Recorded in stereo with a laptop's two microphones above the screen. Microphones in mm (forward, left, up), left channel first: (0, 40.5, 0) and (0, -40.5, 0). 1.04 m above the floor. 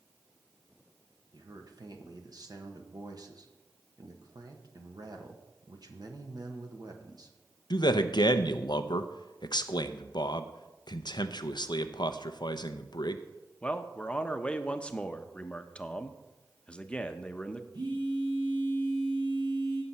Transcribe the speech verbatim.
He heard faintly the sound of voices and the clank and rattle which many men with weapons. "Do that again, you lubber," exclaimed Bob, contemptuously apostrophizing the brig. "Well, we're on our way once more," remarked Tom, as again they were in the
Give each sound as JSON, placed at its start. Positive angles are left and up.
{"t": 1.3, "sound": "a man speaking", "side_deg": -55, "distance_m": 1.3}
{"t": 7.7, "sound": "a man speaking", "side_deg": 60, "distance_m": 0.6}
{"t": 13.6, "sound": "a man speaking", "side_deg": 15, "distance_m": 0.9}
{"t": 17.7, "sound": "a phone buzzing", "side_deg": -65, "distance_m": 2.5}